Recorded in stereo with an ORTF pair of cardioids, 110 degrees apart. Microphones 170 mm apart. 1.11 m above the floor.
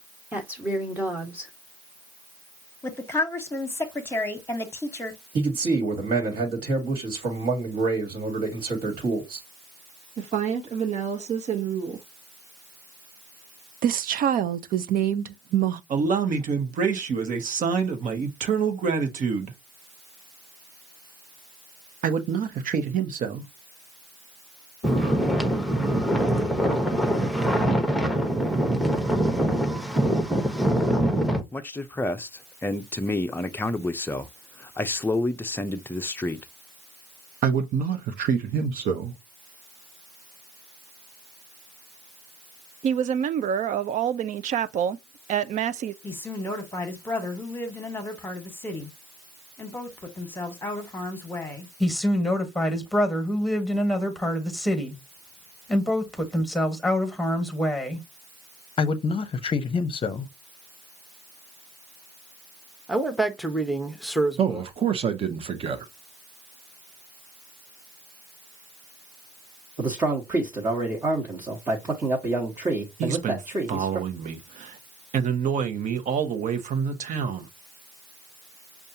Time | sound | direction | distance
0.3 | a woman speaking | 10° right | 1.3 m
2.8 | a woman speaking | 15° left | 1.3 m
5.3 | a man speaking | 55° right | 1.7 m
10.2 | a woman speaking | 45° right | 1.2 m
13.8 | a woman speaking | 60° right | 0.7 m
15.9 | a man speaking | 55° right | 1.2 m
22.0 | a man speaking | 55° right | 1.0 m
24.8 | snoring | straight ahead | 1.0 m
31.5 | a man speaking | 15° left | 0.5 m
37.4 | a man speaking | 60° right | 0.8 m
42.8 | a woman speaking | 50° right | 0.5 m
46.0 | a woman speaking | 15° left | 1.4 m
51.8 | a woman speaking | 5° left | 1.5 m
58.8 | a man speaking | 35° left | 0.8 m
62.9 | a man speaking | straight ahead | 0.9 m
64.4 | a man speaking | 35° right | 0.9 m
69.8 | a man speaking | 20° right | 1.2 m
73.0 | a man speaking | 50° right | 1.0 m